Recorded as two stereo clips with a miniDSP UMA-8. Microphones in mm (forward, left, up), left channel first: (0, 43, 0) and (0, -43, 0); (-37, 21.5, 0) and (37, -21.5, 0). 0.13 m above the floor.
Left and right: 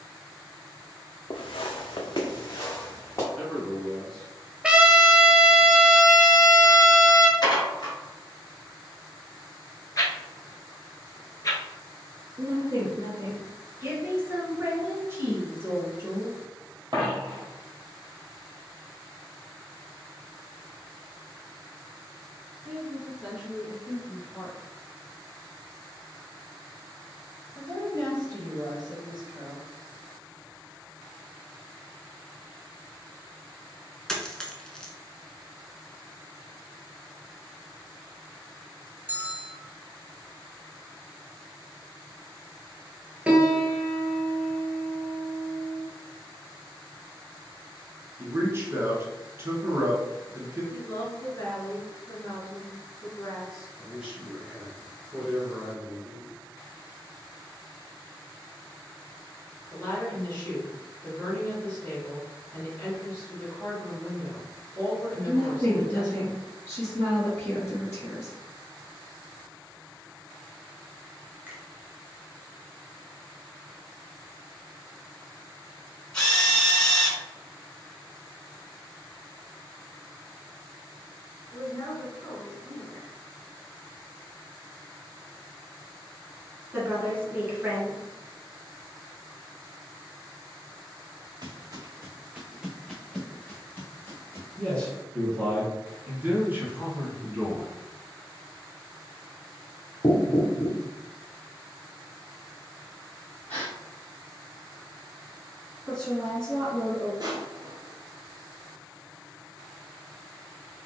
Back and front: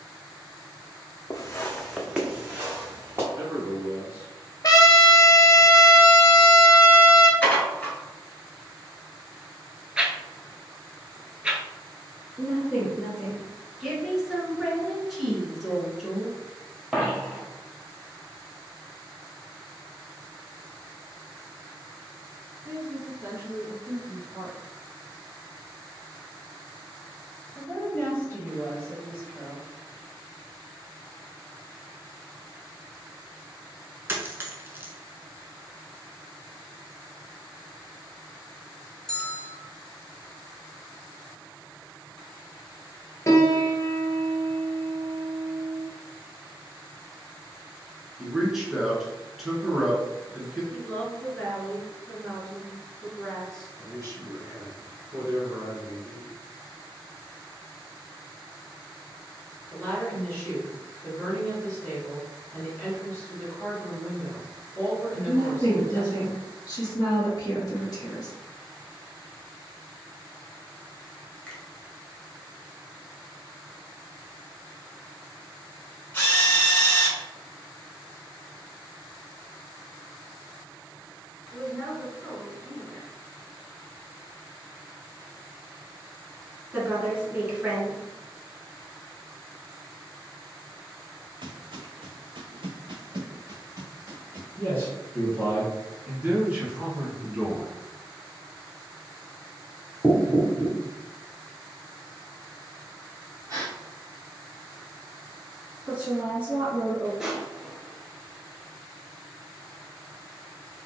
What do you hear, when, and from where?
1.3 s footsteps: 105° left, 0.7 m; by 3.2 s 30° left, 1.7 m
3.3 s a man speaking: 15° left, 1.7 m
4.6 s a trumpet: 170° right, 0.5 m
7.4 s dishes clattering: 80° left, 1.2 m
10.0 s a whoosh: 50° left, 0.6 m
12.4 s a woman speaking: 105° right, 1.6 m
13.8 s a woman speaking: 115° right, 1.3 m
16.9 s a dropped coin: 110° right, 1.4 m
22.6 s a woman speaking: 10° right, 1.4 m
27.6 s a woman speaking: 105° left, 1.6 m
34.1 s a dropped coin: 15° left, 0.7 m
39.1 s a bell: 135° right, 0.7 m
43.3 s a piano: 165° right, 0.6 m
48.2 s a man speaking: 115° right, 1.2 m
50.7 s a woman speaking: 75° left, 1.6 m
53.8 s a man speaking: 15° right, 1.6 m
59.7 s a woman speaking: 100° left, 1.6 m
65.3 s a woman speaking: 145° left, 1.5 m
71.5 s a finger snap: 140° right, 1.0 m
76.1 s a drill: 140° left, 1.4 m
81.5 s a woman speaking: 50° left, 1.7 m
86.7 s a woman speaking: 70° right, 1.3 m
91.4 s footsteps: 55° right, 0.8 m; by 94.5 s 30° left, 1.5 m
94.6 s a man speaking: 150° left, 1.3 m
96.1 s a man speaking: 65° right, 1.2 m
100.0 s knocking: 70° left, 1.0 m
103.5 s a gasp: 20° left, 2.0 m
105.9 s a woman speaking: 20° left, 1.4 m
107.2 s crushing: 110° right, 0.8 m